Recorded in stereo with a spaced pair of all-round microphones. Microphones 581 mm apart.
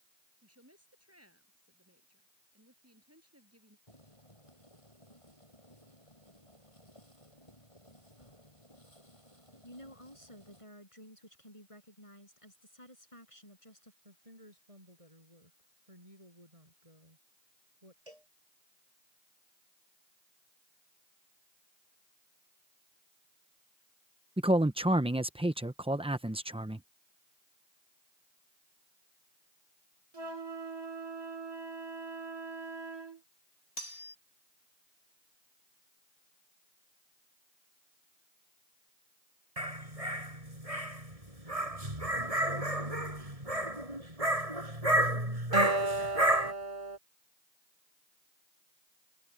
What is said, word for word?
"We shall miss the tram," said the Major, and with the intention of giving... You know also that there are dreams which can be recognized as the satisfaction of just a... Her fingers fumbled at her work. Her needle would not go. What... We call him charming as Pater called Athens charming.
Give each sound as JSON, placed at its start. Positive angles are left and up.
{"t": 0.4, "sound": "a woman speaking", "side_deg": -25}
{"t": 3.9, "sound": "boiling", "side_deg": 65}
{"t": 9.6, "sound": "a woman speaking", "side_deg": 65}
{"t": 14.1, "sound": "a woman speaking", "side_deg": -75}
{"t": 18.1, "sound": "a cowbell", "side_deg": -80}
{"t": 24.4, "sound": "a man speaking", "side_deg": -10}
{"t": 30.1, "sound": "a flute", "side_deg": -45}
{"t": 33.8, "sound": "cutlery clinking", "side_deg": 80}
{"t": 39.6, "sound": "a dog barking", "side_deg": -85}
{"t": 45.5, "sound": "a guitar", "side_deg": -65}